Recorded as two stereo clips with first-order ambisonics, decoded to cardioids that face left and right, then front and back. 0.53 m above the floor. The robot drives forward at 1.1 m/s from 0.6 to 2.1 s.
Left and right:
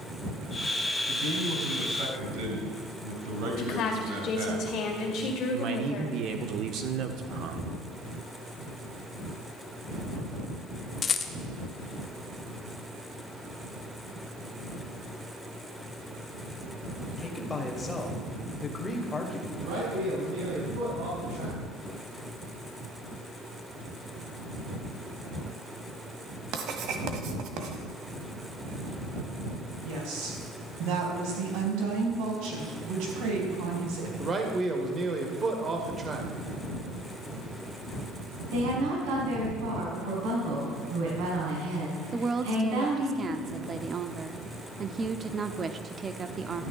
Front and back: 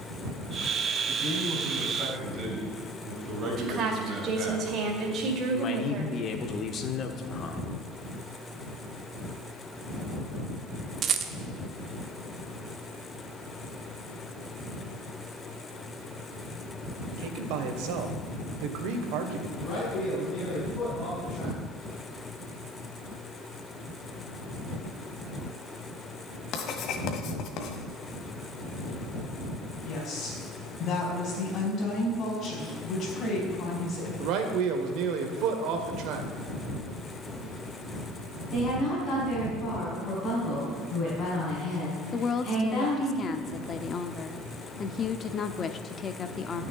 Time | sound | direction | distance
1.1 | a man speaking | 110° right | 4.5 m
3.6 | a woman speaking | 130° left | 2 m
5.5 | a man speaking | 55° right | 1.1 m
11.0 | a rattle | 140° left | 0.9 m
17.2 | a man speaking | 170° left | 2 m
19.6 | a man speaking | 75° right | 5.5 m
26.5 | writing | 45° right | 1.6 m
29.9 | a woman speaking | 60° right | 5 m
34.2 | a man speaking | 160° right | 1.8 m
38.5 | a woman speaking | 65° right | 5 m
42.1 | a woman speaking | 40° right | 0.7 m